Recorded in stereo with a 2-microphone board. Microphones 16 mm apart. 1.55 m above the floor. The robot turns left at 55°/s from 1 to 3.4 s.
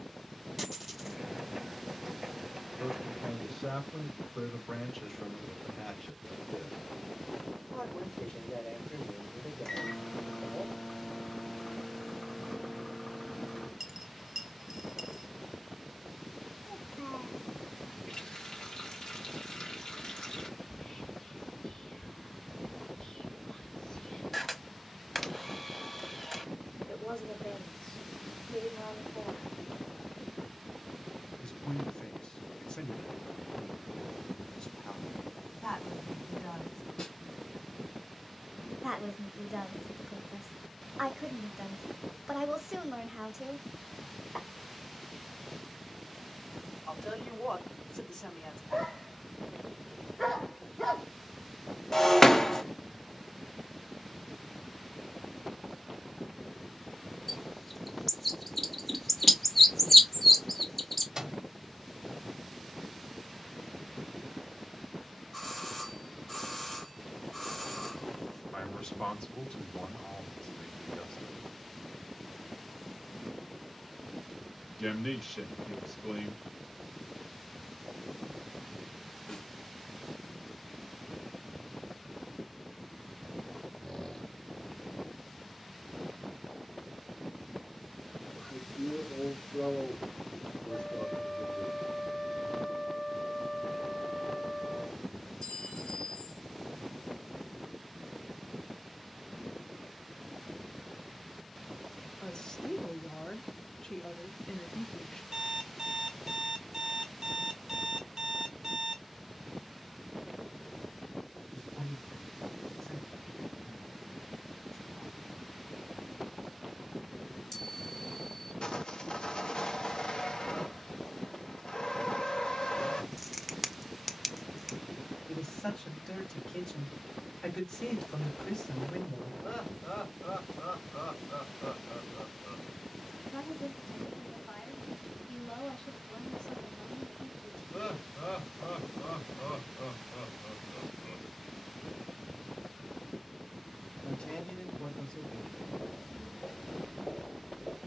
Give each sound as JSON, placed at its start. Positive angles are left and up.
{"t": 0.6, "sound": "a dropped coin", "side_deg": 0, "distance_m": 3.0}
{"t": 2.8, "sound": "a man speaking", "azimuth_deg": -170, "distance_m": 1.3}
{"t": 7.7, "sound": "a man speaking", "side_deg": 80, "distance_m": 3.0}
{"t": 9.7, "sound": "a microwave", "side_deg": 45, "distance_m": 0.6}
{"t": 13.8, "sound": "a dropped coin", "side_deg": -25, "distance_m": 1.2}
{"t": 16.6, "sound": "a child speaking", "side_deg": 55, "distance_m": 1.3}
{"t": 18.1, "sound": "a running tap", "side_deg": 65, "distance_m": 1.4}
{"t": 20.6, "sound": "whispering", "side_deg": 70, "distance_m": 2.5}
{"t": 24.3, "sound": "a camera shutter", "side_deg": 10, "distance_m": 0.8}
{"t": 26.9, "sound": "a woman speaking", "side_deg": 60, "distance_m": 3.5}
{"t": 31.4, "sound": "a man speaking", "side_deg": 65, "distance_m": 0.8}
{"t": 35.6, "sound": "a woman speaking", "side_deg": 75, "distance_m": 4.0}
{"t": 37.0, "sound": "a snare drum", "side_deg": 60, "distance_m": 2.0}
{"t": 38.8, "sound": "a woman speaking", "side_deg": -10, "distance_m": 0.6}
{"t": 44.4, "sound": "tapping", "side_deg": 75, "distance_m": 3.0}
{"t": 46.9, "sound": "a woman speaking", "side_deg": 70, "distance_m": 3.0}
{"t": 48.7, "sound": "a dog barking", "side_deg": 25, "distance_m": 1.2}
{"t": 51.9, "sound": "breaking glass", "side_deg": 30, "distance_m": 0.7}
{"t": 57.3, "sound": "a bird", "side_deg": 15, "distance_m": 1.0}
{"t": 61.1, "sound": "a microwave", "side_deg": -40, "distance_m": 0.5}
{"t": 65.3, "sound": "a doorbell", "side_deg": 25, "distance_m": 1.4}
{"t": 68.5, "sound": "a man speaking", "side_deg": 80, "distance_m": 1.3}
{"t": 74.8, "sound": "a man speaking", "side_deg": 20, "distance_m": 1.0}
{"t": 79.3, "sound": "a snare drum", "side_deg": 50, "distance_m": 1.1}
{"t": 83.8, "sound": "a squeak", "side_deg": 50, "distance_m": 2.5}
{"t": 88.3, "sound": "a man speaking", "side_deg": 55, "distance_m": 3.5}
{"t": 90.7, "sound": "a flute", "side_deg": 60, "distance_m": 3.0}
{"t": 95.4, "sound": "a clink", "side_deg": 60, "distance_m": 3.0}
{"t": 102.2, "sound": "a woman speaking", "side_deg": 45, "distance_m": 0.6}
{"t": 105.3, "sound": "an alarm clock", "side_deg": -40, "distance_m": 0.7}
{"t": 111.5, "sound": "a man speaking", "side_deg": 55, "distance_m": 1.6}
{"t": 117.2, "sound": "a chime", "side_deg": 45, "distance_m": 1.9}
{"t": 118.6, "sound": "sawing", "side_deg": 75, "distance_m": 0.7}
{"t": 123.1, "sound": "a crack", "side_deg": 5, "distance_m": 0.5}
{"t": 125.3, "sound": "a man speaking", "side_deg": 70, "distance_m": 1.6}
{"t": 129.4, "sound": "laughter", "side_deg": 75, "distance_m": 3.5}
{"t": 133.3, "sound": "a woman speaking", "side_deg": 60, "distance_m": 2.5}
{"t": 137.7, "sound": "laughter", "side_deg": 85, "distance_m": 2.0}
{"t": 144.0, "sound": "a man speaking", "side_deg": 80, "distance_m": 1.3}
{"t": 145.7, "sound": "footsteps", "side_deg": 55, "distance_m": 3.5}